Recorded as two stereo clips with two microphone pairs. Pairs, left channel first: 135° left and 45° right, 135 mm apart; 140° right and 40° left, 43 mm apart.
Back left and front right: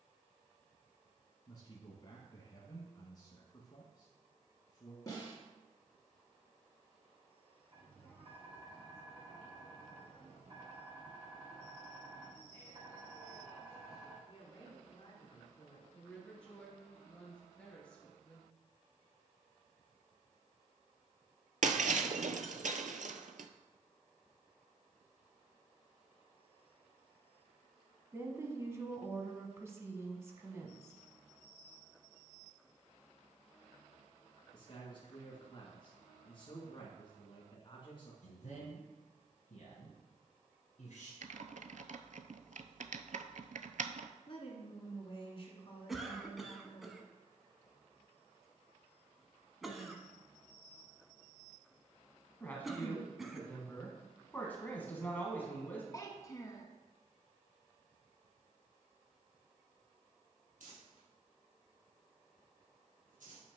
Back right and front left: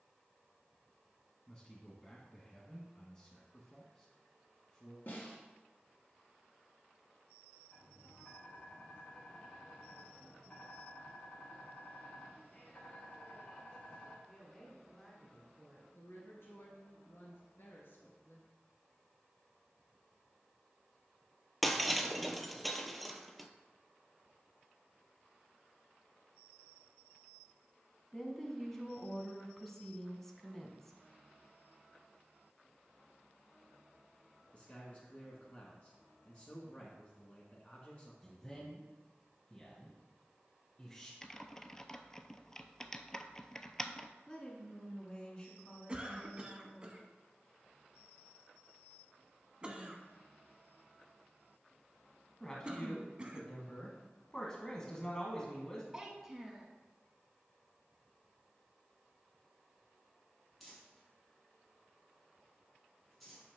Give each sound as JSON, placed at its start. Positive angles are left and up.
{"t": 1.5, "sound": "a man speaking", "azimuth_deg": 155, "distance_m": 1.2}
{"t": 5.1, "sound": "a snare drum", "azimuth_deg": -165, "distance_m": 3.0}
{"t": 7.7, "sound": "tapping", "azimuth_deg": -80, "distance_m": 3.0}
{"t": 14.3, "sound": "a woman speaking", "azimuth_deg": 145, "distance_m": 1.9}
{"t": 15.9, "sound": "a woman speaking", "azimuth_deg": -145, "distance_m": 2.5}
{"t": 21.6, "sound": "breaking glass", "azimuth_deg": -50, "distance_m": 0.6}
{"t": 28.1, "sound": "a woman speaking", "azimuth_deg": -70, "distance_m": 1.2}
{"t": 34.5, "sound": "a man speaking", "azimuth_deg": 170, "distance_m": 1.5}
{"t": 38.2, "sound": "a man speaking", "azimuth_deg": 140, "distance_m": 2.0}
{"t": 41.2, "sound": "typing on a keyboard", "azimuth_deg": -65, "distance_m": 0.6}
{"t": 44.3, "sound": "a woman speaking", "azimuth_deg": 165, "distance_m": 2.0}
{"t": 45.9, "sound": "a cough", "azimuth_deg": 40, "distance_m": 1.0}
{"t": 52.4, "sound": "a man speaking", "azimuth_deg": -170, "distance_m": 1.3}
{"t": 55.9, "sound": "a child speaking", "azimuth_deg": 110, "distance_m": 0.9}
{"t": 60.6, "sound": "crumpling", "azimuth_deg": -50, "distance_m": 3.0}